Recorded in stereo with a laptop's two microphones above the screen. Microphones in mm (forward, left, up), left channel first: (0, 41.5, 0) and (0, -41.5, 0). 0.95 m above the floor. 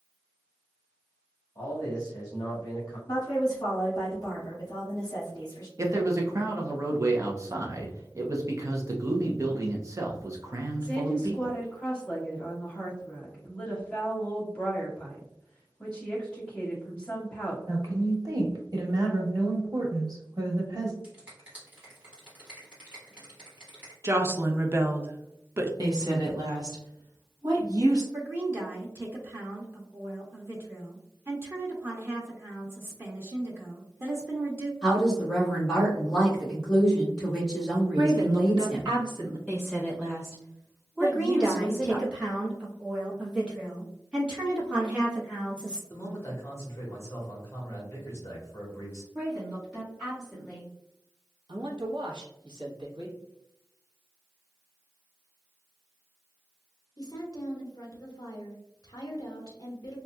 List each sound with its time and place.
1.6 s a man speaking: 45° left (ahead or behind), 1.6 m
3.1 s a woman speaking: 50° left (ahead or behind), 1.5 m
5.8 s a man speaking: 40° right (ahead or behind), 0.6 m
10.8 s a woman speaking: 15° left (ahead or behind), 1.6 m
17.7 s a woman speaking: 50° right (ahead or behind), 1.1 m
21.0 s a finger snap: 15° right (ahead or behind), 1.6 m
24.0 s a woman speaking: 30° right (ahead or behind), 0.6 m
25.8 s a woman speaking: 50° right (ahead or behind), 0.8 m
28.1 s a woman speaking: 30° right (ahead or behind), 0.8 m
34.8 s a woman speaking: 5° left (ahead or behind), 1.5 m
38.0 s a woman speaking: 60° right (ahead or behind), 0.9 m
39.5 s a woman speaking: centre (ahead or behind), 0.7 m
41.0 s a woman speaking: 10° right (ahead or behind), 0.9 m
45.9 s a man speaking: 35° left (ahead or behind), 1.3 m
49.1 s a woman speaking: 5° left (ahead or behind), 1.3 m
51.5 s a man speaking: 65° right (ahead or behind), 0.9 m
57.0 s a woman speaking: 50° left (ahead or behind), 0.8 m